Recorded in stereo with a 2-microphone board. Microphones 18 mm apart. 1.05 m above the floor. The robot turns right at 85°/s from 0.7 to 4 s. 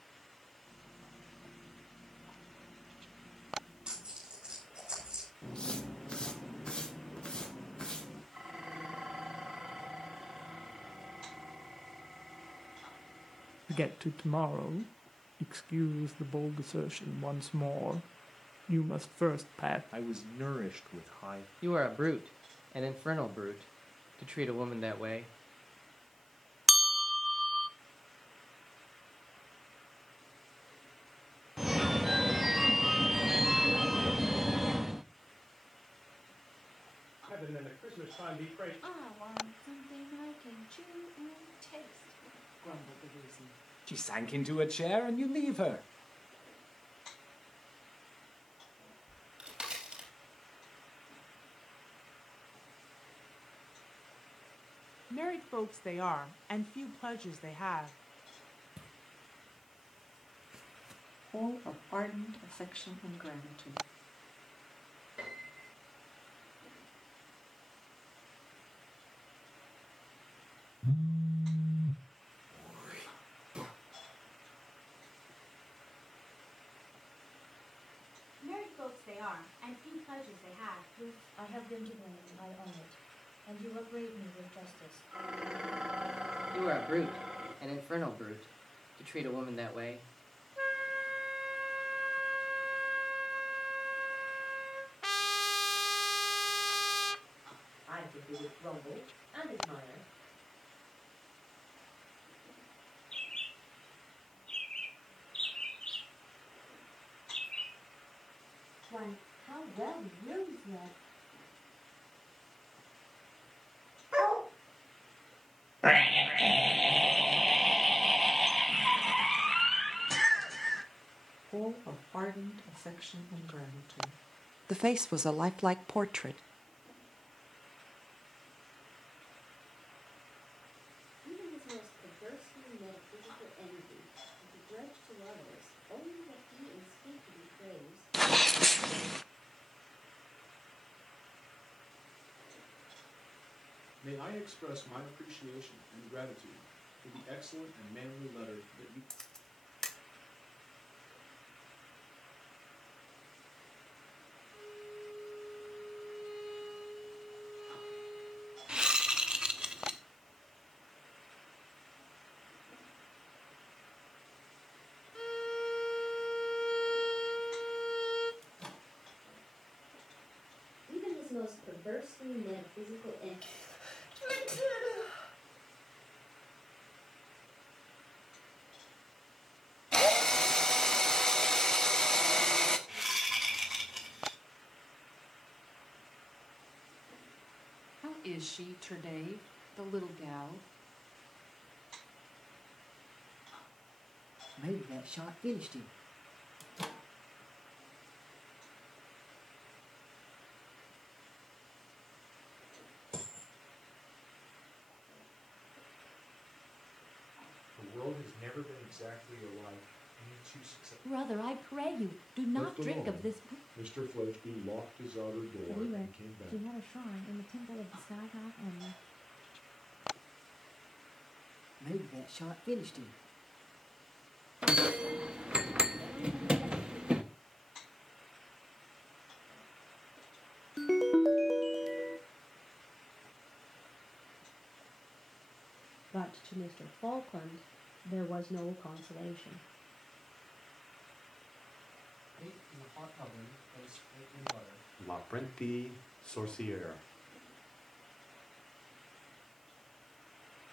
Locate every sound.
3.9 s tearing paper: 65° right (ahead or behind), 4 m; by 5.2 s 50° right (ahead or behind), 4 m
5.4 s footsteps: 50° left (ahead or behind), 1.6 m; by 8.2 s 60° left (ahead or behind), 3.5 m
8.3 s dishes clattering: 70° right (ahead or behind), 5.5 m
13.7 s a woman speaking: 15° right (ahead or behind), 0.7 m
19.9 s a man speaking: 45° right (ahead or behind), 1.2 m
21.6 s a man speaking: 65° right (ahead or behind), 0.9 m
26.7 s a bell: centre (ahead or behind), 0.6 m
31.6 s a phone ringing: 15° right (ahead or behind), 0.7 m
37.3 s a man speaking: 80° right, 4 m
38.8 s a woman speaking: 55° left (ahead or behind), 3.5 m
43.9 s a man speaking: 50° left (ahead or behind), 1.3 m
49.1 s a crack: 70° right (ahead or behind), 6 m
55.1 s a woman speaking: 55° left (ahead or behind), 1.1 m
58.8 s footsteps: 65° right (ahead or behind), 2.5 m; by 61.0 s 25° right (ahead or behind), 1.1 m
61.3 s a woman speaking: 75° left (ahead or behind), 2.5 m
65.2 s a piano: 80° right, 6 m
70.8 s a phone buzzing: 15° right (ahead or behind), 0.5 m
72.5 s throat clearing: 70° right (ahead or behind), 7.5 m
78.4 s a woman speaking: 70° right (ahead or behind), 9.5 m
81.0 s a woman speaking: 60° left (ahead or behind), 6.5 m
85.1 s dishes clattering: 60° right (ahead or behind), 2 m
86.5 s a man speaking: 25° right (ahead or behind), 2.5 m
90.6 s a flute: 50° right (ahead or behind), 1.3 m
95.0 s a trumpet: 5° left (ahead or behind), 0.6 m
97.9 s a woman speaking: 45° right (ahead or behind), 8 m
103.1 s a bird: 65° left (ahead or behind), 6.5 m
108.9 s a woman speaking: 80° right, 7 m
114.1 s a dog barking: 75° right (ahead or behind), 4.5 m
115.8 s a scream: 15° left (ahead or behind), 1.4 m
121.5 s a woman speaking: 15° right (ahead or behind), 2.5 m
124.7 s a woman speaking: 45° right (ahead or behind), 0.6 m
131.2 s a woman speaking: 85° right, 4 m
138.1 s a sneeze: 15° left (ahead or behind), 0.5 m
144.0 s a man speaking: 35° right (ahead or behind), 3.5 m
149.1 s a camera shutter: 25° left (ahead or behind), 1.4 m
154.5 s a violin: 80° right, 6.5 m
158.7 s a whoosh: 50° right (ahead or behind), 1.3 m
165.2 s a violin: 40° left (ahead or behind), 0.7 m
168.4 s a microwave: 40° left (ahead or behind), 1.7 m
170.9 s a woman speaking: 45° right (ahead or behind), 5 m
173.4 s a sneeze: 55° left (ahead or behind), 5.5 m
179.9 s a drill: 35° left (ahead or behind), 1.3 m
182.9 s a whoosh: 10° right (ahead or behind), 3.5 m
188.0 s a woman speaking: 20° right (ahead or behind), 2 m
194.6 s a man speaking: 70° right (ahead or behind), 1.7 m
196.6 s a microwave: centre (ahead or behind), 0.9 m
203.1 s a dropped coin: 40° left (ahead or behind), 4.5 m
207.8 s a man speaking: 40° right (ahead or behind), 5 m
211.1 s a woman speaking: 15° right (ahead or behind), 1.4 m
212.6 s a man speaking: 85° right, 3 m
215.7 s a woman speaking: 40° left (ahead or behind), 1.2 m
221.8 s a man speaking: 20° left (ahead or behind), 1.8 m
224.6 s a bell: 85° right, 1.2 m
230.8 s a ringtone: 10° right (ahead or behind), 0.7 m
236.1 s a woman speaking: 60° left (ahead or behind), 1.1 m
242.4 s a man speaking: 60° right (ahead or behind), 7.5 m
245.0 s a man speaking: 70° left (ahead or behind), 2 m